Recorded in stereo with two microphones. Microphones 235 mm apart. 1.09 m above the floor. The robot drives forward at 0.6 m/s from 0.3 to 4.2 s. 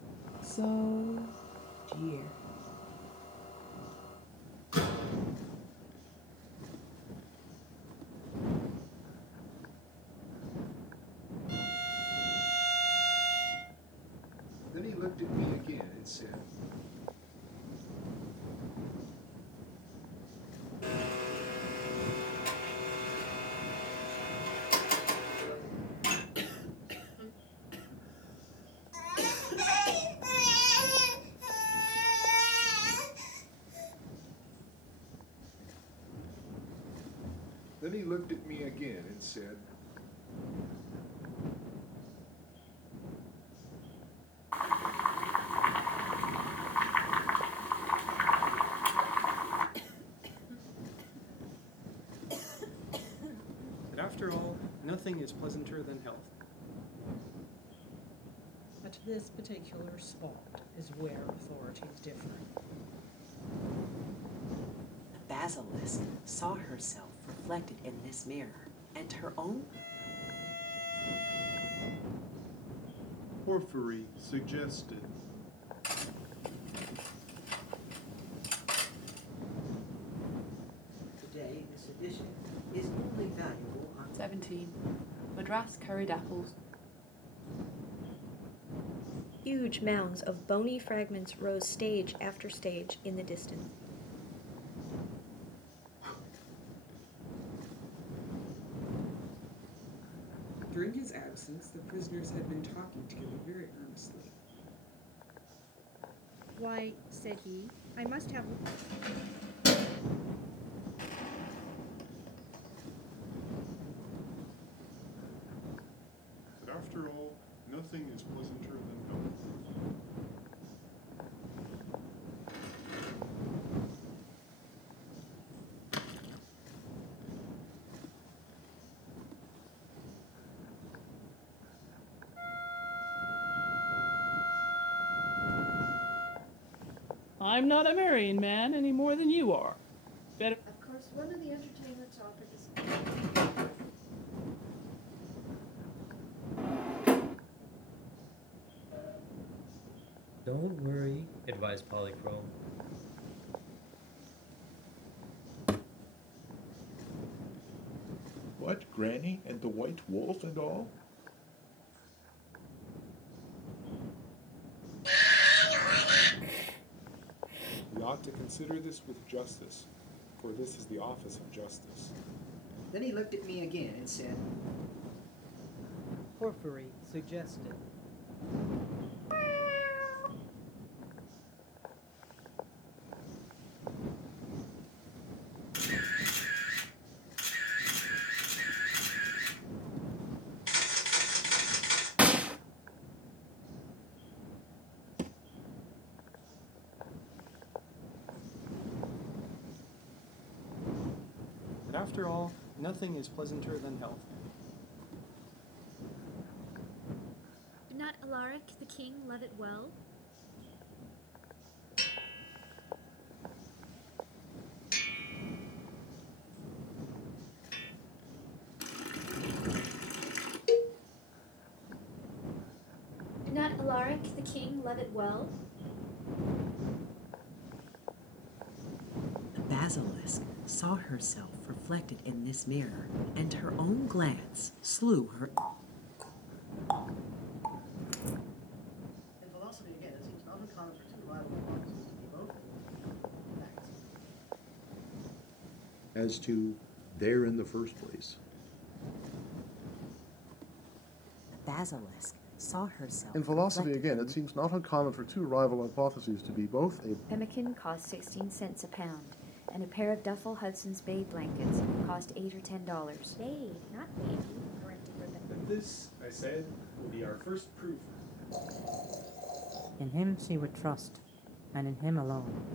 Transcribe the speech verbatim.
So dear. Then he looked at me again and said, Then he looked at me again and said, that after all, nothing is pleasanter than health. But this particular spot is where authorities differ. The basilisk saw herself reflected in this mirror, and her own? Porphyry suggested. Today, this edition is only valuable on seventeen. Madras curried apples. Huge mounds of bony fragments rose stage after stage in the distance. During his absence, the prisoners had been talking together very earnestly. Why, said he, I must have... But after all, nothing is pleasanter than health. I'm not a marrying man any more than you are. Better. Of course, one of the entertainments offered is. Don't worry, advised Polychrome. What, Granny and the White Wolf and all? We ought to consider this with justice, for this is the office of justice. Then he looked at me again and said, Porphyry suggested. After all, nothing is pleasanter than health. Did not Alaric the king love it well? Did not Alaric the king love it well? The basilisk saw herself reflected in this mirror, and her own glance slew her. In philosophy, again, it seems not uncommon for two rival hypotheses to be both facts. As to there in the first place. The basilisk saw herself. In philosophy, again, it seems not uncommon for two rival hypotheses to be both a. Pemmican cost sixteen cents a pound. And a pair of Duffel Hudson's Bay blankets cost eight or ten dollars. Bay, not baby, corrected Rebecca. And this, I said, will be our first proof. In him she would trust, and in him alone.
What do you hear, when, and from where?
0.4 s a woman speaking: 40° left (ahead or behind), 0.7 m; by 2.4 s 25° left (ahead or behind), 1.2 m
4.7 s a door slam: 65° left (ahead or behind), 6.5 m
11.5 s a violin: 85° left, 1.6 m
14.7 s a man speaking: 70° left (ahead or behind), 6.5 m
20.8 s a blender: 35° left (ahead or behind), 2.5 m
26.4 s a cough: 75° left (ahead or behind), 4.5 m
28.9 s a baby crying: 65° left (ahead or behind), 8 m
34.9 s running footsteps: 20° left (ahead or behind), 3.5 m; by 37.7 s 60° left (ahead or behind), 6 m
37.8 s a man speaking: 10° left (ahead or behind), 2.5 m
44.5 s boiling: 5° left (ahead or behind), 3.5 m
49.7 s a cough: 10° left (ahead or behind), 2.5 m
53.9 s a man speaking: 60° left (ahead or behind), 1.4 m
58.8 s a woman speaking: 40° left (ahead or behind), 1.2 m
65.1 s a woman speaking: centre (ahead or behind), 3 m
69.7 s a violin: 25° left (ahead or behind), 6.5 m
73.5 s a man speaking: 75° left (ahead or behind), 1.6 m
75.8 s cutlery clinking: 35° left (ahead or behind), 7 m
81.2 s a man speaking: 80° left, 3.5 m
84.1 s a woman speaking: 5° left (ahead or behind), 1.6 m
89.5 s a woman speaking: 35° left (ahead or behind), 0.9 m
96.0 s breathing: 60° left (ahead or behind), 7.5 m
100.7 s a woman speaking: 40° left (ahead or behind), 2.0 m
106.6 s a woman speaking: 45° right (ahead or behind), 0.7 m
108.7 s keys jangling: 75° left (ahead or behind), 3.5 m
111.0 s a gunshot: 35° left (ahead or behind), 1.2 m
116.6 s a man speaking: 65° left (ahead or behind), 2.5 m
122.5 s a rattle: 60° left (ahead or behind), 3 m
125.9 s a splash: 70° left (ahead or behind), 0.6 m
132.4 s a flute: 40° right (ahead or behind), 1.3 m
137.4 s a woman speaking: 30° left (ahead or behind), 0.7 m
140.7 s a woman speaking: 65° left (ahead or behind), 7 m
142.8 s a rattle: 40° left (ahead or behind), 5 m
146.6 s a drawer: 5° right (ahead or behind), 1.0 m
148.9 s a sliding door: 80° left, 3.5 m
150.5 s a man speaking: 45° right (ahead or behind), 1.0 m
155.7 s a thud: 5° right (ahead or behind), 0.9 m
158.6 s a man speaking: 30° left (ahead or behind), 1.1 m
165.1 s a shout: 45° left (ahead or behind), 2 m
166.4 s a hiss: 15° right (ahead or behind), 1.2 m
167.9 s a man speaking: 30° left (ahead or behind), 1.1 m
172.9 s a man speaking: 85° left, 2 m
176.4 s a man speaking: centre (ahead or behind), 0.6 m
179.3 s a cat meowing: 30° left (ahead or behind), 1.1 m
185.7 s a camera shutter: 65° left (ahead or behind), 4.5 m
192.2 s a gunshot: 5° right (ahead or behind), 0.9 m
195.2 s a thud: 35° right (ahead or behind), 0.5 m
201.9 s a man speaking: 20° left (ahead or behind), 1.2 m
207.9 s a woman speaking: 65° right (ahead or behind), 0.6 m
212.0 s a bell: 40° left (ahead or behind), 1.9 m
218.8 s a running tap: 70° left (ahead or behind), 1.3 m
220.7 s a cowbell: 40° left (ahead or behind), 1.0 m
223.5 s a woman speaking: 35° left (ahead or behind), 4 m
229.6 s a woman speaking: 75° left (ahead or behind), 0.7 m
235.6 s a running tap: 10° left (ahead or behind), 0.6 m
239.4 s a man speaking: 80° left, 5 m
246.2 s a man speaking: 45° left (ahead or behind), 0.6 m
251.5 s a woman speaking: 15° left (ahead or behind), 0.7 m
253.3 s a man speaking: 15° left (ahead or behind), 0.8 m
257.3 s a woman speaking: 10° left (ahead or behind), 1.2 m
263.4 s a woman speaking: centre (ahead or behind), 2 m
265.5 s a man speaking: 55° left (ahead or behind), 3.5 m
268.5 s boiling: 40° left (ahead or behind), 2.5 m
270.0 s a man speaking: 15° right (ahead or behind), 0.5 m